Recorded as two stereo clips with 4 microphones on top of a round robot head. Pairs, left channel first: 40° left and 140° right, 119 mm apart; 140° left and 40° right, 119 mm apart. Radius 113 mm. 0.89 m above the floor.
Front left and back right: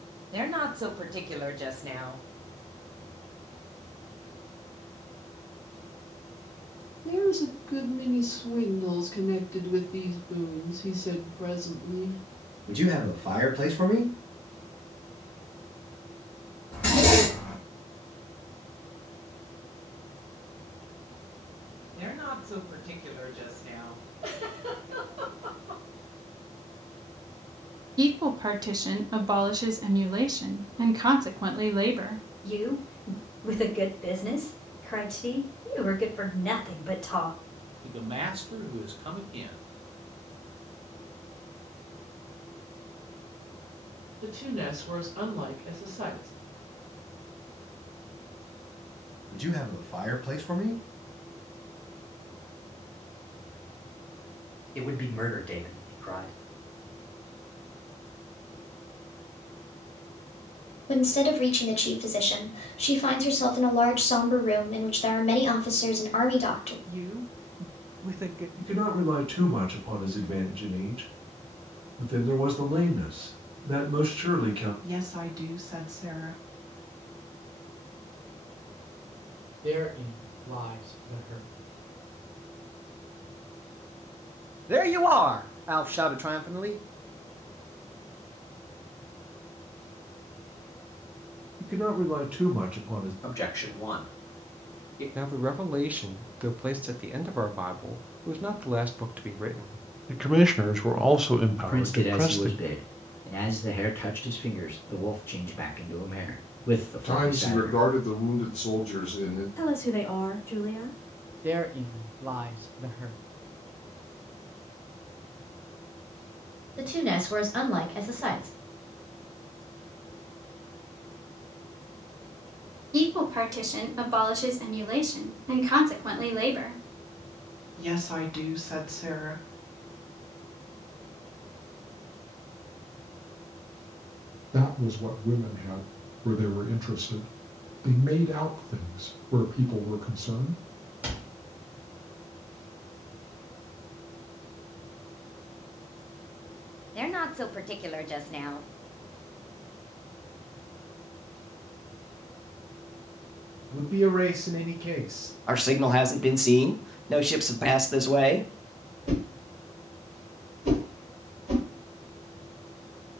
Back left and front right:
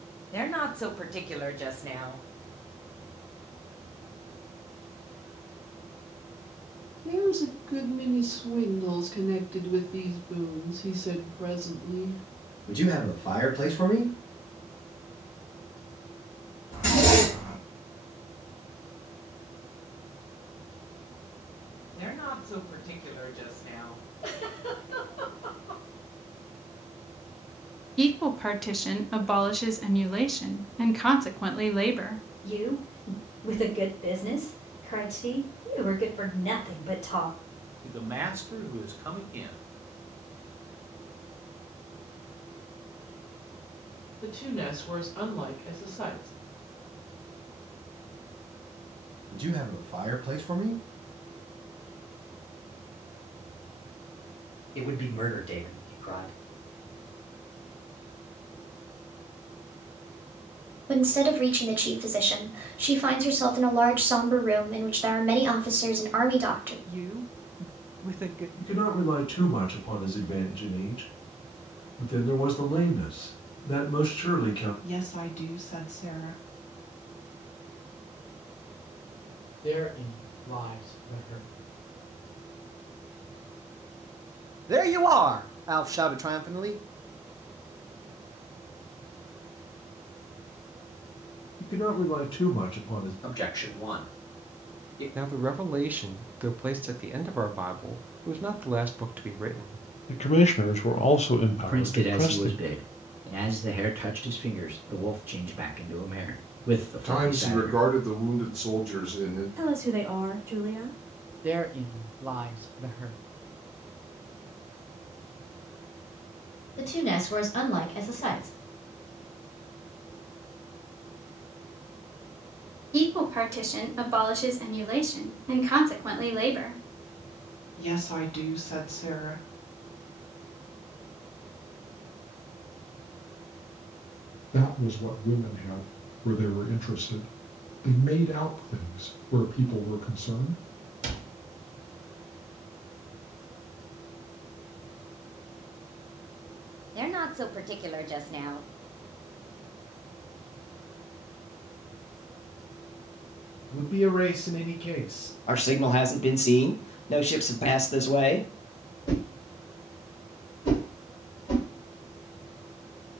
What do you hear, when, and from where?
0.3 s a woman speaking: 165° right, 0.9 m; by 2.2 s 90° right, 1.2 m
7.0 s a woman speaking: 10° left, 0.8 m
12.7 s a man speaking: 175° right, 1.8 m
16.7 s a zipper: 120° left, 1.0 m
22.0 s a woman speaking: 170° right, 1.7 m
24.2 s a giggle: straight behind, 0.8 m
28.0 s a woman speaking: 130° right, 0.6 m
32.4 s a woman speaking: 125° left, 1.4 m
37.8 s a man speaking: 105° right, 0.8 m
44.2 s a woman speaking: 145° right, 1.2 m
49.3 s a man speaking: 50° right, 1.0 m
54.8 s a man speaking: 115° left, 1.3 m
60.9 s a woman speaking: 35° left, 1.1 m
66.9 s a woman speaking: 95° right, 0.5 m
68.6 s a man speaking: straight behind, 1.5 m
74.8 s a woman speaking: 160° left, 1.3 m
79.6 s a man speaking: 175° right, 1.5 m
84.7 s a man speaking: 80° right, 0.5 m
91.6 s a man speaking: 145° left, 0.6 m
93.2 s a man speaking: 95° left, 1.3 m
95.2 s a man speaking: 85° right, 0.5 m
100.1 s a man speaking: 130° left, 0.5 m
101.5 s a man speaking: straight ahead, 0.9 m
107.0 s a man speaking: 40° left, 0.8 m
109.6 s a woman speaking: straight ahead, 0.9 m
111.4 s a man speaking: 95° right, 0.6 m
116.8 s a woman speaking: 140° left, 1.3 m
122.9 s a woman speaking: 95° right, 1.1 m
127.8 s a woman speaking: 120° left, 1.3 m
134.5 s a man speaking: 160° left, 1.0 m
141.0 s a cupboard door: 65° right, 0.5 m
146.9 s a woman speaking: 40° right, 0.6 m
153.7 s a man speaking: 160° left, 0.8 m
155.5 s a man speaking: 130° left, 0.7 m
159.1 s a whoosh: 170° right, 1.5 m